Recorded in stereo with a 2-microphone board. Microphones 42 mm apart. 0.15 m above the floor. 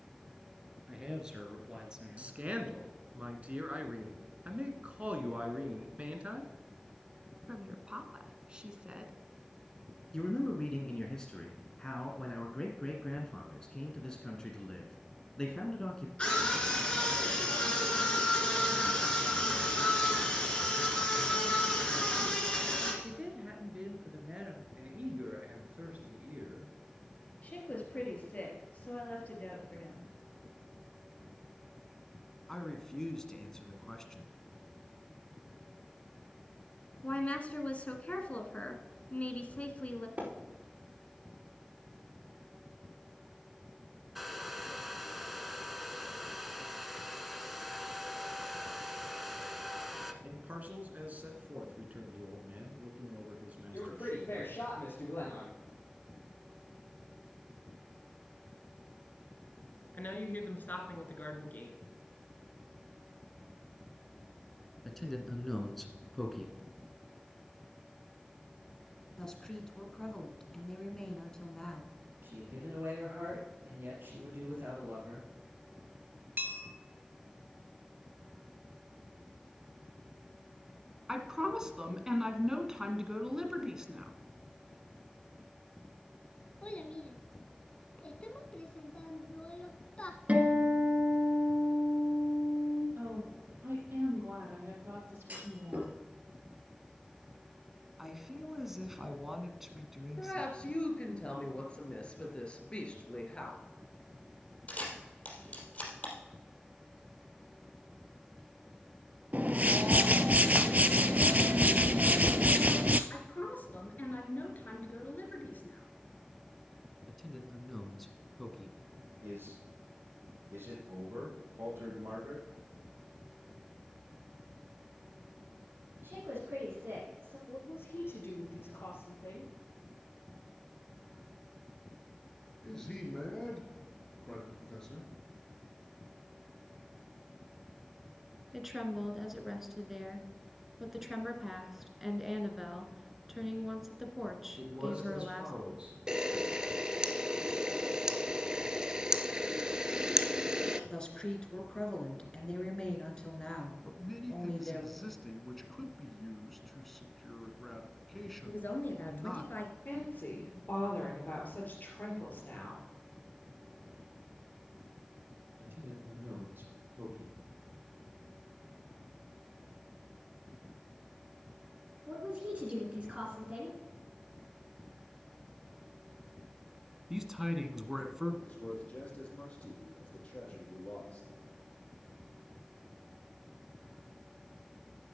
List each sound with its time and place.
0.9 s a man speaking: 20° right (ahead or behind), 2.0 m
2.2 s a man speaking: 35° right (ahead or behind), 1.5 m
7.5 s a woman speaking: 25° right (ahead or behind), 1.2 m
10.1 s a man speaking: 15° left (ahead or behind), 1.3 m
16.2 s a scream: 25° left (ahead or behind), 2.5 m
23.0 s a woman speaking: 25° right (ahead or behind), 2 m
24.8 s a man speaking: 40° right (ahead or behind), 2.5 m
27.4 s a woman speaking: 35° left (ahead or behind), 3 m
32.5 s a man speaking: 15° left (ahead or behind), 1.4 m
37.0 s a woman speaking: 35° left (ahead or behind), 1.3 m
40.2 s a splash: 40° right (ahead or behind), 5.5 m
44.1 s a hair dryer: 5° right (ahead or behind), 1.1 m
50.2 s a man speaking: 40° right (ahead or behind), 1.7 m
53.7 s a man speaking: 70° left (ahead or behind), 3.5 m
59.9 s a woman speaking: 50° left (ahead or behind), 1.9 m
64.8 s a man speaking: 5° left (ahead or behind), 1.7 m
69.2 s a woman speaking: 15° left (ahead or behind), 1.4 m
72.2 s a man speaking: 60° right (ahead or behind), 3.5 m
76.4 s a bell: 60° right (ahead or behind), 0.7 m
81.1 s a woman speaking: 15° right (ahead or behind), 1.4 m
86.6 s a child speaking: 30° left (ahead or behind), 0.7 m
90.3 s a guitar: 35° right (ahead or behind), 1.9 m
93.0 s a woman speaking: 70° right (ahead or behind), 5 m
95.3 s a clunk: 45° right (ahead or behind), 3 m
98.0 s a woman speaking: 10° right (ahead or behind), 1.2 m
100.2 s a woman speaking: 25° left (ahead or behind), 2.5 m
104.7 s a camera shutter: 35° left (ahead or behind), 3.5 m
109.3 s a whoosh: 45° right (ahead or behind), 0.6 m
113.1 s a woman speaking: 50° left (ahead or behind), 2.5 m
117.1 s a man speaking: 5° left (ahead or behind), 1.3 m
119.2 s a man speaking: 75° right (ahead or behind), 5 m
126.0 s a woman speaking: 75° right (ahead or behind), 4.5 m
127.5 s a woman speaking: 70° left (ahead or behind), 3 m
132.6 s a man speaking: 15° left (ahead or behind), 2.5 m
138.5 s a woman speaking: 5° right (ahead or behind), 1.7 m
144.6 s a man speaking: 20° right (ahead or behind), 3 m
146.1 s a camera shutter: 20° right (ahead or behind), 0.6 m
150.9 s a woman speaking: 25° left (ahead or behind), 2.5 m
153.8 s a man speaking: 5° left (ahead or behind), 1.3 m
158.4 s a woman speaking: 55° left (ahead or behind), 1.9 m
159.8 s a woman speaking: 45° left (ahead or behind), 3.5 m
165.6 s a man speaking: 60° right (ahead or behind), 4.5 m
172.1 s a woman speaking: 35° right (ahead or behind), 2 m
177.1 s a man speaking: 10° right (ahead or behind), 1.2 m
178.4 s a man speaking: 35° left (ahead or behind), 4 m